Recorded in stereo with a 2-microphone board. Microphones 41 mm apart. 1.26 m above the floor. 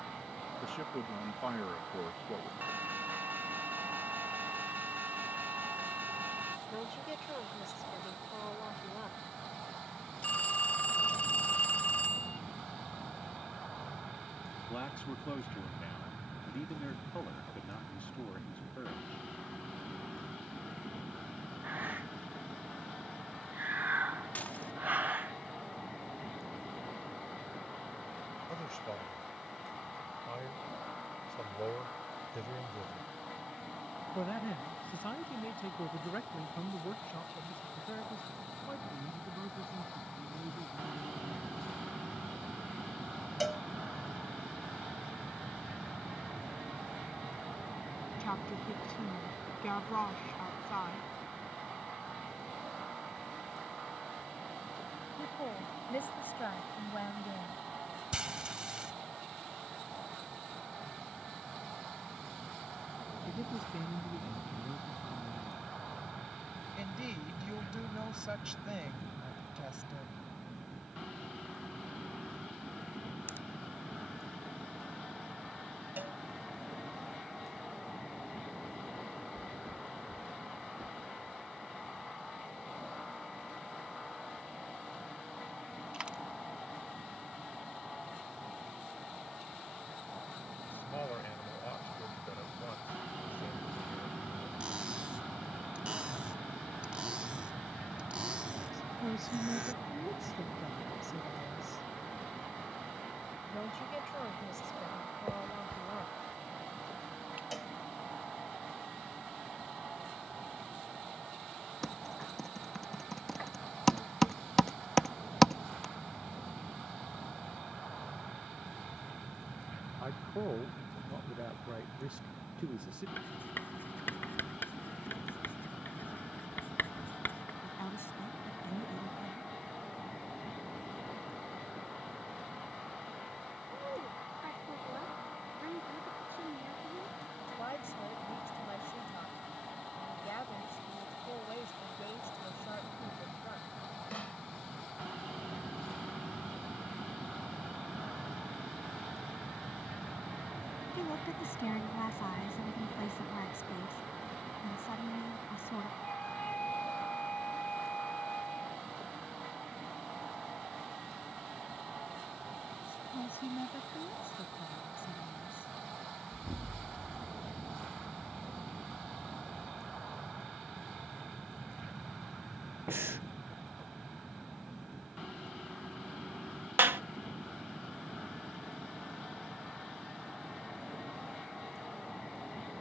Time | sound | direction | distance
0.6 | a man speaking | 10° left (ahead or behind) | ?
2.6 | an alarm | 55° right (ahead or behind) | ?
6.7 | a woman speaking | centre (ahead or behind) | ?
10.2 | a phone ringing | 40° left (ahead or behind) | ?
14.7 | a man speaking | 35° left (ahead or behind) | ?
21.6 | breathing | 50° right (ahead or behind) | ?
24.4 | dishes clattering | 45° left (ahead or behind) | ?
28.5 | a man speaking | 15° left (ahead or behind) | ?
34.1 | a man speaking | 40° left (ahead or behind) | ?
38.9 | a man speaking | 80° right | ?
43.4 | a cowbell | centre (ahead or behind) | ?
48.2 | a woman speaking | 25° left (ahead or behind) | ?
55.2 | a woman speaking | 55° left (ahead or behind) | ?
58.1 | frying | 25° right (ahead or behind) | ?
63.3 | a man speaking | 15° right (ahead or behind) | ?
66.8 | a woman speaking | 20° right (ahead or behind) | ?
73.3 | a pop | 65° left (ahead or behind) | ?
76.0 | a cowbell | 55° right (ahead or behind) | ?
79.3 | a thud | 45° right (ahead or behind) | ?
85.9 | a dropped coin | 25° right (ahead or behind) | ?
90.6 | a man speaking | 65° left (ahead or behind) | ?
94.6 | cutlery clinking | 30° right (ahead or behind) | ?
98.7 | a woman speaking | 5° right (ahead or behind) | ?
103.5 | a woman speaking | 10° left (ahead or behind) | ?
105.3 | a finger snap | 50° right (ahead or behind) | ?
107.5 | a cowbell | centre (ahead or behind) | ?
111.8 | typing on a keyboard | 10° left (ahead or behind) | ?
120.0 | a man speaking | 35° right (ahead or behind) | ?
123.2 | writing | 55° left (ahead or behind) | ?
127.6 | a woman speaking | 75° left (ahead or behind) | ?
133.7 | a woman speaking | 60° right (ahead or behind) | ?
137.4 | a woman speaking | 90° left | ?
144.1 | a snare drum | 35° left (ahead or behind) | ?
150.9 | a woman speaking | 75° left (ahead or behind) | ?
156.0 | a flute | 45° left (ahead or behind) | ?
162.9 | a woman speaking | 65° left (ahead or behind) | ?
166.3 | an explosion | 20° right (ahead or behind) | ?
172.9 | breathing | 70° right (ahead or behind) | ?
176.8 | a clap | 75° right (ahead or behind) | ?